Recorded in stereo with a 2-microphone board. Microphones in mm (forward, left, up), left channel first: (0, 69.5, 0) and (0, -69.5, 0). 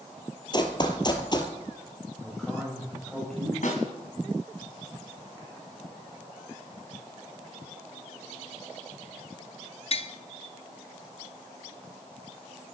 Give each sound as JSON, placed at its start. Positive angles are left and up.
{"t": 0.5, "sound": "running footsteps", "side_deg": 35, "distance_m": 1.2}
{"t": 2.2, "sound": "a man speaking", "side_deg": 5, "distance_m": 5.0}
{"t": 3.6, "sound": "a snare drum", "side_deg": 70, "distance_m": 2.5}
{"t": 9.9, "sound": "tapping", "side_deg": 45, "distance_m": 0.5}